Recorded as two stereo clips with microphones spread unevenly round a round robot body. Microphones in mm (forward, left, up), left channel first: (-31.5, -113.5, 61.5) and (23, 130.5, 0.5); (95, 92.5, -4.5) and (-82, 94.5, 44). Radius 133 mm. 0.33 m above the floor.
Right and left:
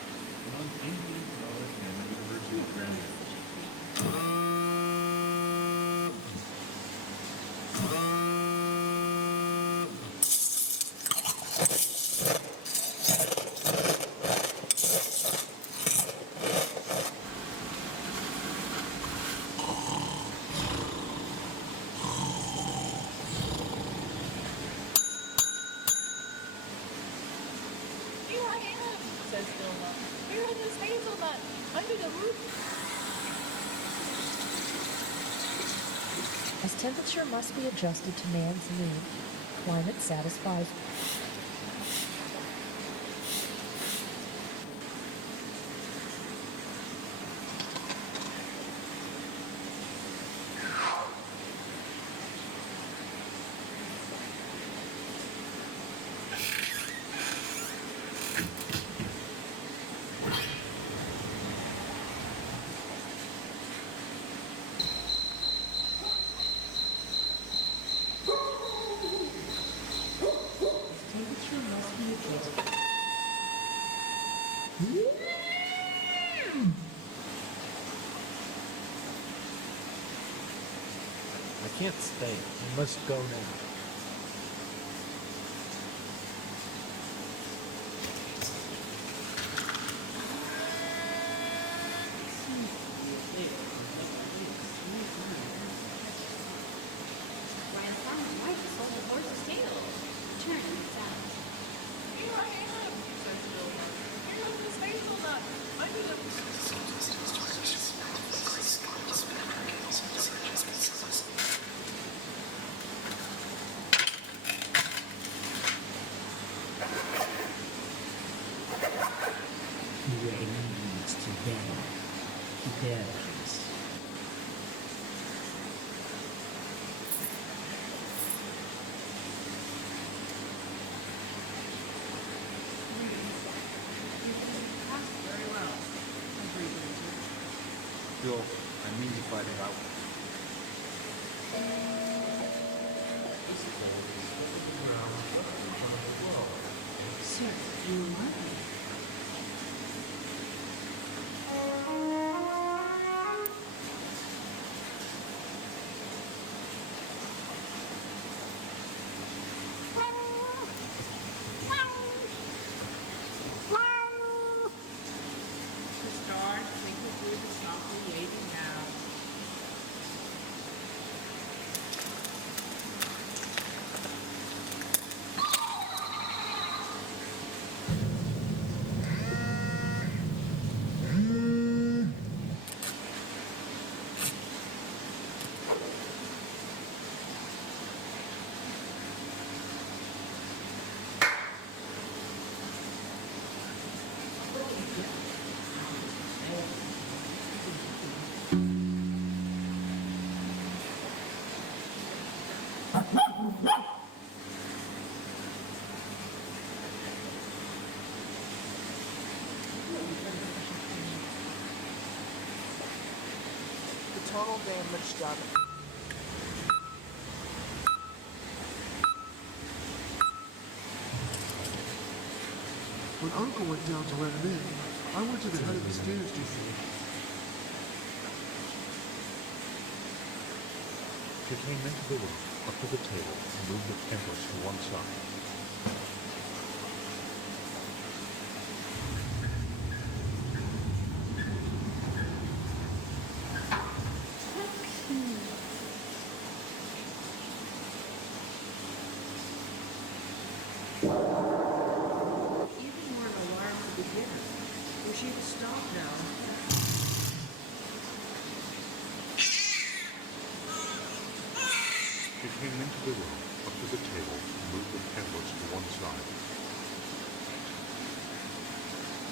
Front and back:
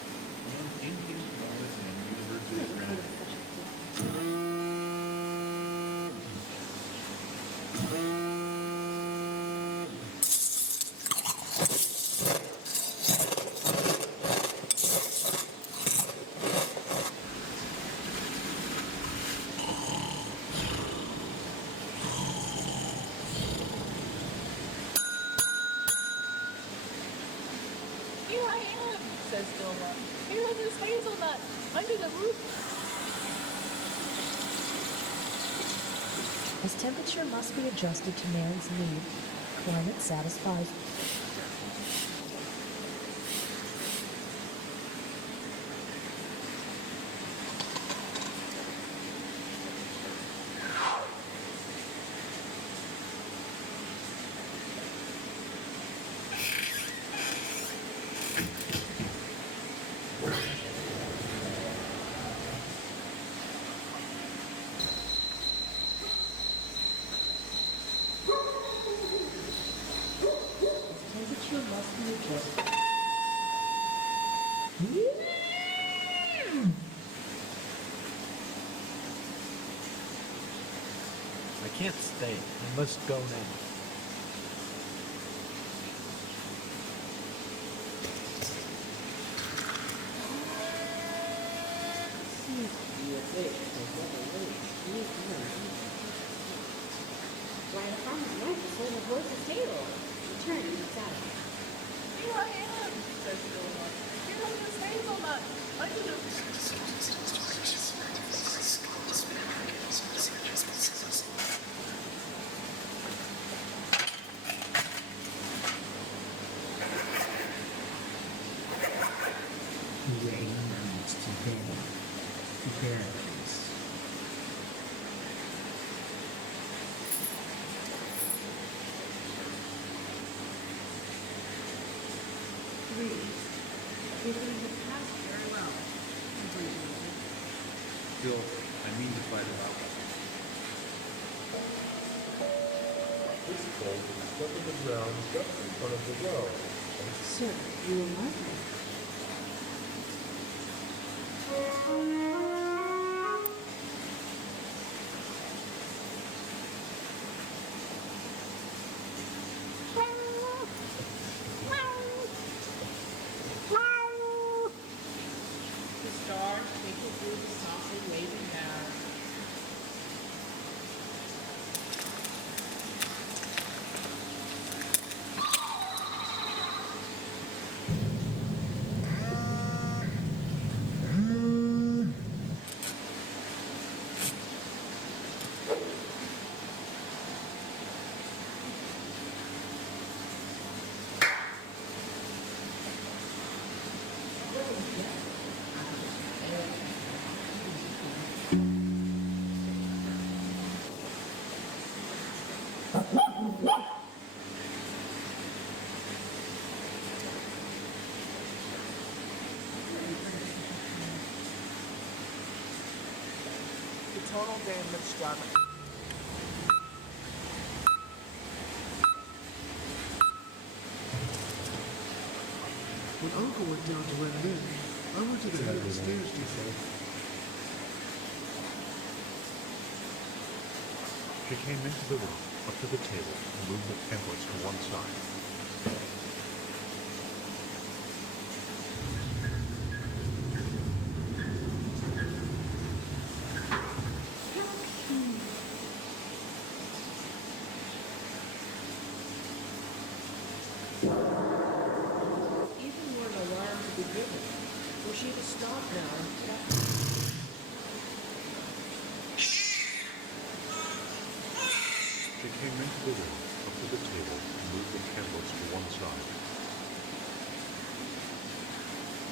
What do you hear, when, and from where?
0.4 s a man speaking: 20° right, 5.5 m
2.5 s a woman speaking: 70° right, 7.5 m
4.0 s a phone buzzing: 125° right, 0.7 m
10.2 s chewing: 35° right, 1.7 m
17.2 s breathing: straight ahead, 3 m
19.6 s snoring: 20° right, 3.5 m
24.9 s a buzzer: 110° right, 2 m
28.3 s a woman speaking: 110° left, 1.2 m
32.5 s a running tap: 50° right, 4.5 m
36.6 s a woman speaking: 40° right, 1.8 m
40.9 s a hiss: 90° right, 7 m
47.5 s a dropped coin: 45° right, 3 m
50.6 s a whoosh: 45° right, 4 m
56.3 s a cupboard door: 35° left, 0.9 m
60.1 s a sliding door: 85° right, 7 m
64.8 s a dog barking: 30° right, 7.5 m
70.9 s a woman speaking: 55° right, 9.5 m
72.6 s a violin: 70° left, 0.8 m
74.8 s a scream: 50° right, 5.5 m
81.6 s a man speaking: 10° right, 1.4 m
88.0 s tearing paper: 70° right, 6.5 m
90.1 s a blender: 55° right, 3 m
92.2 s a man speaking: 70° right, 4.5 m
97.7 s a woman speaking: 80° right, 6.5 m
102.2 s a woman speaking: 95° right, 2.5 m
106.3 s whispering: 15° right, 5 m
111.4 s dishes clattering: 55° right, 0.8 m
116.8 s a zipper: 15° right, 6 m
120.1 s a man speaking: 15° left, 5 m
127.0 s keys jangling: 35° left, 0.9 m
132.9 s a woman speaking: 90° right, 4.5 m
135.2 s a woman speaking: 15° left, 4 m
138.2 s a man speaking: 10° left, 2.5 m
141.5 s a bell: 40° right, 3 m
143.5 s a man speaking: 85° right, 8 m
147.2 s a woman speaking: 75° right, 5.5 m
151.5 s a flute: 90° right, 10 m
153.4 s a ringtone: 65° left, 1.2 m
160.0 s a cat meowing: 125° right, 1.1 m
166.0 s a woman speaking: 50° right, 4.5 m
171.7 s frying: 20° right, 4.5 m
175.4 s laughter: 40° right, 6 m
177.9 s a phone buzzing: 40° right, 1.4 m
182.7 s tearing paper: 25° right, 1.8 m
185.7 s a whoosh: 85° right, 7.5 m
191.2 s a clap: 5° right, 5 m
194.4 s a man speaking: 40° right, 5 m
198.5 s a piano: 30° left, 2.5 m
202.9 s a dog barking: 70° right, 2 m
209.9 s a woman speaking: 5° right, 7.5 m
214.2 s a woman speaking: 20° right, 1.0 m
215.6 s a camera shutter: 130° left, 1.1 m
221.1 s a drawer: 105° right, 5 m
223.2 s a man speaking: 5° right, 3.5 m
225.5 s a man speaking: 80° right, 3.5 m
231.5 s a man speaking: 30° right, 1.1 m
235.9 s a snare drum: 90° right, 5.5 m
238.9 s a sliding door: 100° right, 3.5 m
244.4 s a child speaking: 10° right, 4.5 m
251.0 s an explosion: straight ahead, 1.7 m
252.8 s a woman speaking: 55° right, 6 m
256.7 s a drill: 80° right, 7.5 m
259.4 s a baby crying: 55° right, 4 m
262.4 s a man speaking: 130° left, 1.4 m